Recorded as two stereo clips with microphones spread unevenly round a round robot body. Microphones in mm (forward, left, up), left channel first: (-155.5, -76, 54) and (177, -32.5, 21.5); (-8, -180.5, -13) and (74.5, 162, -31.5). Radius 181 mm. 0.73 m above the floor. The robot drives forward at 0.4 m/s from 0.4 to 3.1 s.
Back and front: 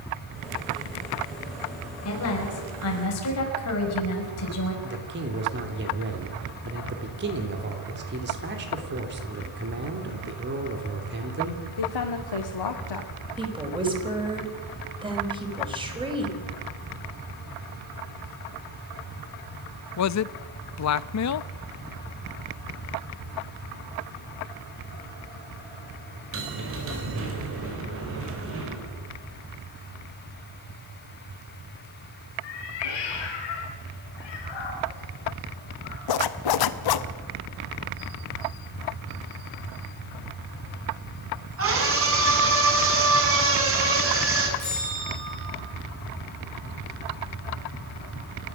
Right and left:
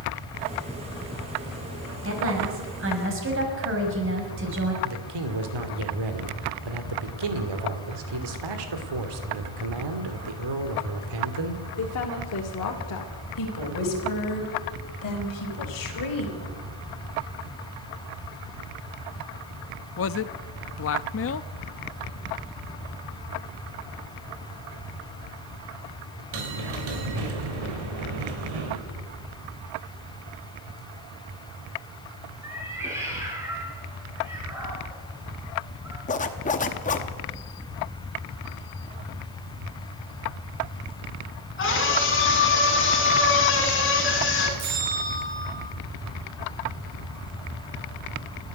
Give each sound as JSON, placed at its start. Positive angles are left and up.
{"t": 2.0, "sound": "a woman speaking", "azimuth_deg": 135, "distance_m": 5.0}
{"t": 4.8, "sound": "a man speaking", "azimuth_deg": 65, "distance_m": 2.5}
{"t": 11.8, "sound": "a woman speaking", "azimuth_deg": -155, "distance_m": 1.8}
{"t": 13.4, "sound": "a woman speaking", "azimuth_deg": -70, "distance_m": 4.5}
{"t": 20.0, "sound": "a man speaking", "azimuth_deg": -145, "distance_m": 0.6}
{"t": 26.3, "sound": "a bell", "azimuth_deg": 60, "distance_m": 4.0}
{"t": 32.4, "sound": "a cat meowing", "azimuth_deg": 160, "distance_m": 4.0}
{"t": 36.1, "sound": "a zipper", "azimuth_deg": -175, "distance_m": 1.0}
{"t": 41.6, "sound": "a scream", "azimuth_deg": -45, "distance_m": 7.5}
{"t": 44.6, "sound": "a bell", "azimuth_deg": 100, "distance_m": 10.0}